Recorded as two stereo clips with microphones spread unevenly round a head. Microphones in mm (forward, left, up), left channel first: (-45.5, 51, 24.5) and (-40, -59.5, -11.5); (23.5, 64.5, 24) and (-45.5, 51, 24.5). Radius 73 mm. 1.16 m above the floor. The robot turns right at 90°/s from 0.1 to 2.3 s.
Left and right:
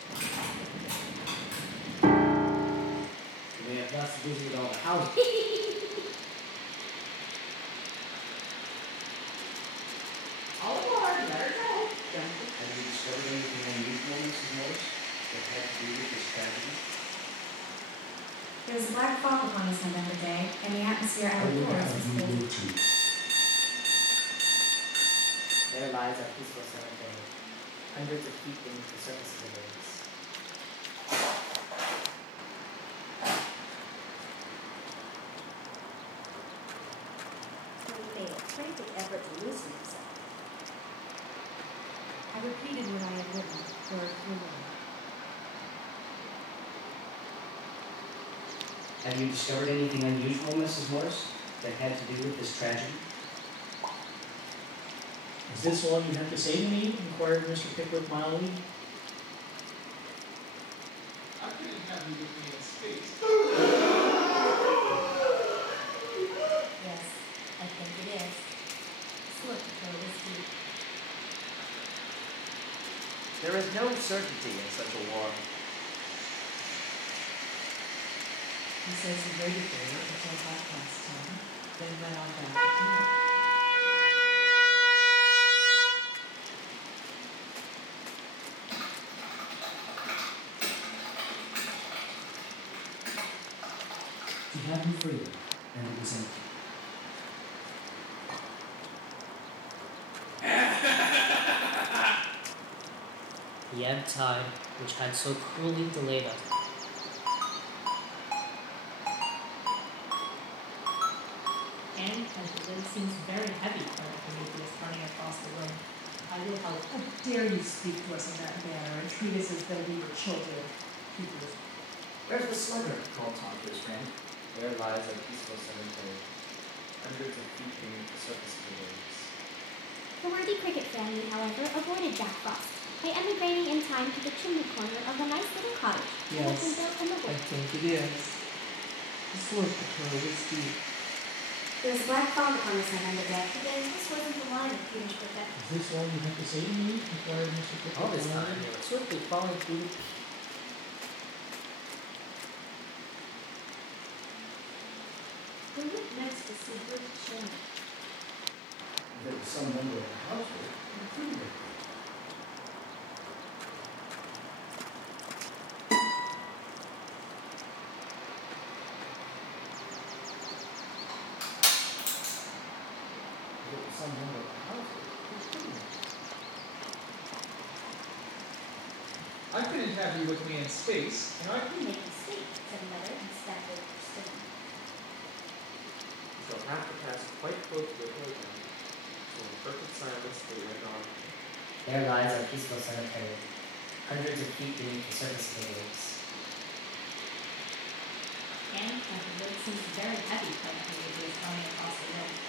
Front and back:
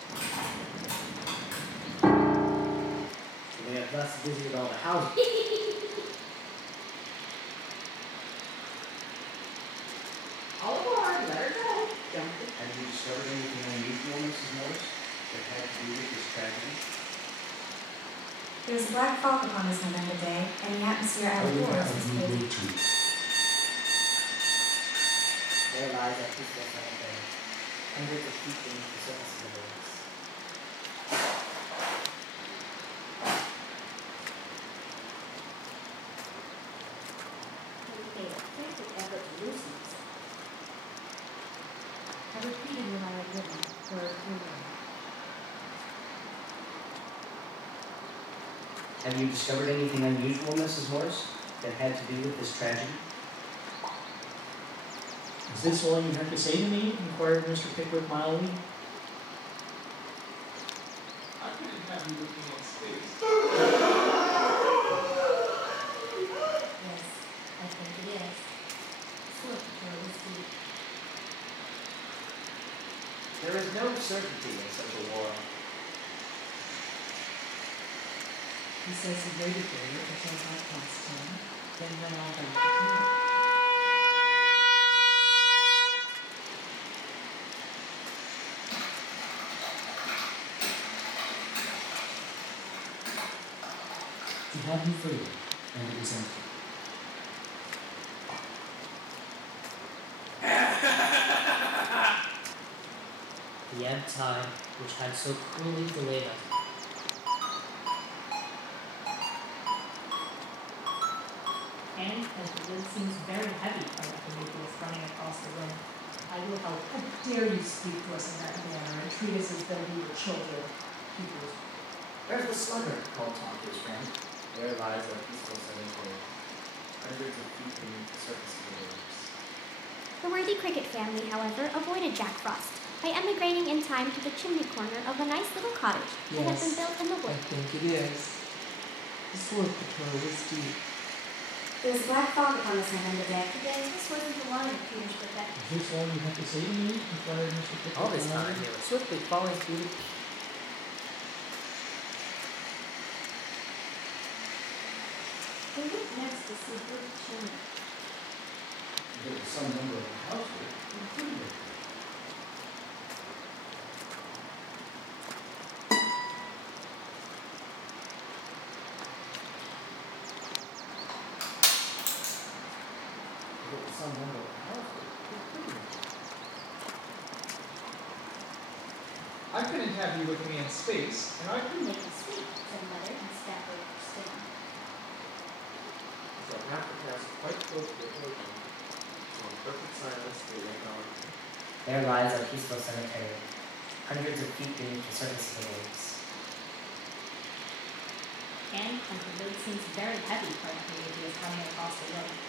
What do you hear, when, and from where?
0.1 s crushing: 65° right, 1.8 m; by 1.7 s 75° left, 1.8 m
2.0 s a piano: 80° right, 0.6 m; by 3.1 s 60° right, 0.6 m
3.6 s a man speaking: 110° left, 3 m
5.2 s a giggle: 145° right, 1.1 m
10.6 s a woman speaking: 45° right, 2 m
12.6 s a man speaking: 85° right, 1.9 m
18.7 s a woman speaking: 65° left, 1.5 m
21.4 s a man speaking: 90° left, 2.5 m
22.8 s an alarm clock: 40° right, 0.5 m
25.7 s a man speaking: 170° left, 1.1 m
31.0 s footsteps: 155° right, 1.3 m; by 33.5 s 80° right, 1.9 m
37.9 s a woman speaking: 145° right, 0.8 m
42.3 s a woman speaking: 100° right, 0.6 m
49.0 s a man speaking: 120° left, 3 m
53.8 s a pop: 110° right, 0.5 m
55.5 s a man speaking: 70° left, 2.0 m
61.4 s a woman speaking: 95° right, 2.5 m
63.2 s a gasp: 90° left, 2.5 m
66.8 s a woman speaking: 160° right, 1.1 m
73.4 s a man speaking: 140° right, 0.9 m
78.8 s a woman speaking: 5° right, 1.2 m
82.5 s a trumpet: 5° left, 1.0 m
88.7 s typing on a keyboard: 10° right, 1.3 m
94.5 s a man speaking: 95° left, 1.9 m
98.3 s a clink: 55° right, 3 m
100.4 s laughter: 60° left, 1.1 m
103.7 s a man speaking: 135° right, 0.6 m
106.5 s a ringtone: 160° right, 0.7 m
112.0 s a woman speaking: 95° right, 1.1 m
116.9 s a woman speaking: 165° left, 1.4 m
122.3 s a man speaking: 95° left, 2.5 m
124.5 s a man speaking: 150° left, 1.7 m
130.2 s a woman speaking: 95° left, 0.5 m
136.3 s a woman speaking: 15° right, 0.6 m
141.8 s a woman speaking: 5° right, 1.1 m
143.5 s a woman speaking: 140° left, 1.3 m
145.6 s a man speaking: 75° right, 1.2 m
147.9 s a man speaking: 30° left, 0.5 m
150.0 s whispering: 165° left, 0.8 m
155.8 s a woman speaking: 40° right, 1.7 m
159.1 s a man speaking: 45° right, 2.5 m
165.9 s a guitar: 60° left, 0.8 m
171.1 s crushing: 65° left, 1.6 m
173.6 s a man speaking: 35° right, 0.8 m
179.5 s a woman speaking: 85° right, 2.5 m
181.7 s a woman speaking: 25° right, 0.9 m
186.4 s a man speaking: 140° right, 1.1 m
191.9 s a man speaking: 120° left, 2 m
198.7 s a woman speaking: 80° left, 0.9 m